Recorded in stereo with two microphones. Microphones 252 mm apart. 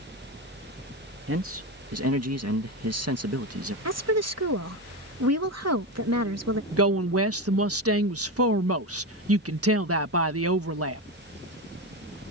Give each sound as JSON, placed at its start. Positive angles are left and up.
{"t": 1.3, "sound": "a man speaking", "side_deg": -55}
{"t": 3.9, "sound": "a woman speaking", "side_deg": -85}
{"t": 6.7, "sound": "a woman speaking", "side_deg": -65}